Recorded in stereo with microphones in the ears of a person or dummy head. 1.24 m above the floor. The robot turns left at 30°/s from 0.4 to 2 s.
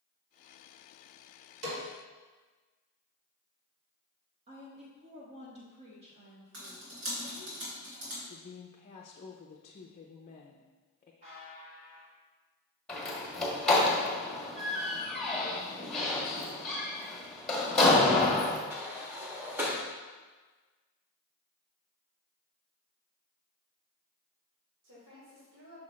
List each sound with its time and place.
1.6 s a snare drum: 85° right, 2.5 m; by 1.8 s 90° right, 2.5 m
4.5 s a woman speaking: 40° right (ahead or behind), 1.1 m
6.5 s typing on a keyboard: 65° right (ahead or behind), 2.5 m
8.3 s a woman speaking: 40° left (ahead or behind), 0.5 m
11.2 s a buzzer: 30° right (ahead or behind), 2 m
12.9 s a door slam: centre (ahead or behind), 1.4 m
18.7 s a sliding door: 5° right (ahead or behind), 0.5 m
24.8 s a woman speaking: 60° right (ahead or behind), 2 m